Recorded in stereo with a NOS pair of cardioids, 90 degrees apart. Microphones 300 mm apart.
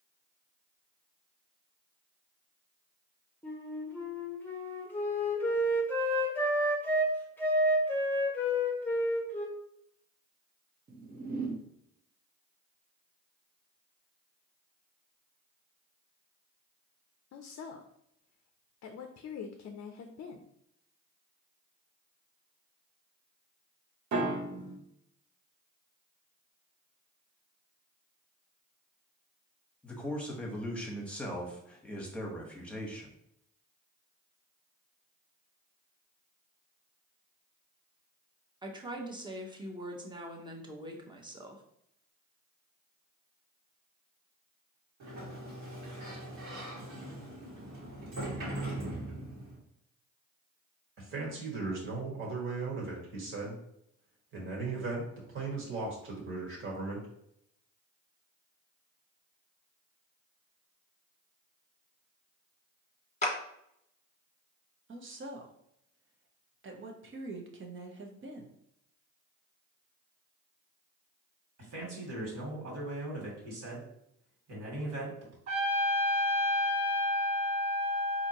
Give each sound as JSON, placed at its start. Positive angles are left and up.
{"t": 3.4, "sound": "a flute", "azimuth_deg": 5, "distance_m": 0.9}
{"t": 10.9, "sound": "a whoosh", "azimuth_deg": -30, "distance_m": 0.9}
{"t": 17.3, "sound": "a woman speaking", "azimuth_deg": 55, "distance_m": 0.6}
{"t": 24.1, "sound": "a piano", "azimuth_deg": -65, "distance_m": 1.1}
{"t": 29.8, "sound": "a man speaking", "azimuth_deg": 5, "distance_m": 1.3}
{"t": 38.6, "sound": "a woman speaking", "azimuth_deg": -15, "distance_m": 1.0}
{"t": 45.0, "sound": "a sliding door", "azimuth_deg": -60, "distance_m": 1.8}
{"t": 51.0, "sound": "a man speaking", "azimuth_deg": -45, "distance_m": 1.6}
{"t": 63.2, "sound": "a clap", "azimuth_deg": 20, "distance_m": 1.2}
{"t": 64.9, "sound": "a woman speaking", "azimuth_deg": -40, "distance_m": 1.0}
{"t": 71.6, "sound": "a man speaking", "azimuth_deg": -60, "distance_m": 2.0}
{"t": 75.5, "sound": "a trumpet", "azimuth_deg": -60, "distance_m": 2.0}